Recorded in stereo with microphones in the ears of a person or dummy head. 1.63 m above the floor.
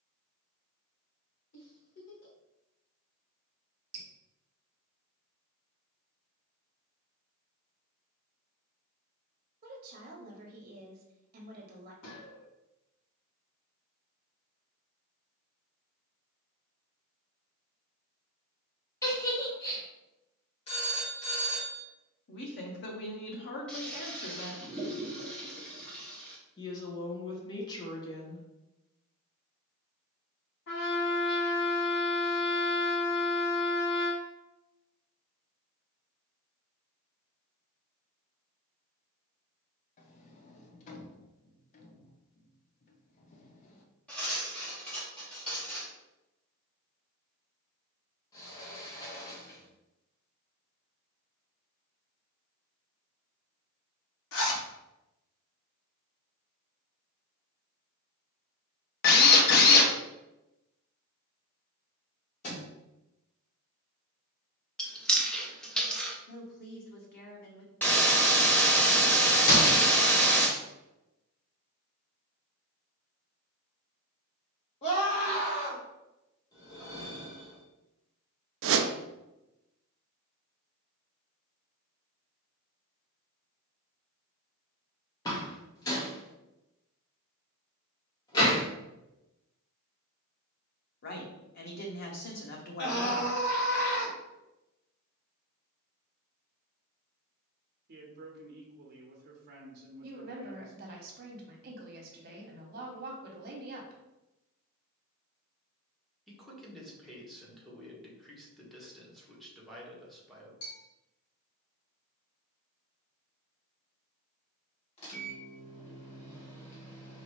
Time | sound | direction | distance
1.5 | a giggle | 55° left (ahead or behind) | 1.1 m
3.9 | dripping | 40° right (ahead or behind) | 1.2 m
9.6 | a woman speaking | 45° right (ahead or behind) | 1.0 m
12.0 | a gunshot | 80° left | 1.3 m
19.0 | a giggle | 20° left (ahead or behind) | 1.7 m
20.7 | a phone ringing | 40° left (ahead or behind) | 1.7 m
22.3 | a woman speaking | 60° left (ahead or behind) | 0.7 m
23.7 | a toilet flushing | 5° left (ahead or behind) | 1.2 m
26.6 | a woman speaking | 25° left (ahead or behind) | 1.6 m
30.7 | a trumpet | 65° left (ahead or behind) | 1.9 m
40.0 | a sliding door | 45° left (ahead or behind) | 0.7 m
44.1 | cutlery clinking | 10° left (ahead or behind) | 2.0 m
48.3 | a sliding door | 20° left (ahead or behind) | 1.6 m
54.3 | a zipper | 85° left | 1.2 m
59.0 | a drill | 60° left (ahead or behind) | 0.8 m
62.4 | a thud | 50° left (ahead or behind) | 2.5 m
64.8 | chewing | 5° left (ahead or behind) | 0.8 m
66.3 | a woman speaking | 55° left (ahead or behind) | 1.0 m
67.8 | a hiss | 10° left (ahead or behind) | 0.6 m
69.5 | a gunshot | 65° left (ahead or behind) | 1.6 m
74.8 | a scream | 35° left (ahead or behind) | 2.0 m
76.5 | a whoosh | 25° left (ahead or behind) | 1.6 m
78.6 | a whoosh | 70° right (ahead or behind) | 0.5 m
85.2 | a door slam | 25° left (ahead or behind) | 1.6 m
91.0 | a man speaking | 60° left (ahead or behind) | 1.0 m
92.8 | a scream | 65° left (ahead or behind) | 1.9 m
97.9 | a man speaking | 50° right (ahead or behind) | 0.9 m
100.0 | a woman speaking | 55° right (ahead or behind) | 1.1 m
106.3 | a man speaking | centre (ahead or behind) | 1.5 m
110.6 | a bell | 65° left (ahead or behind) | 1.4 m
115.0 | a microwave | 40° left (ahead or behind) | 1.6 m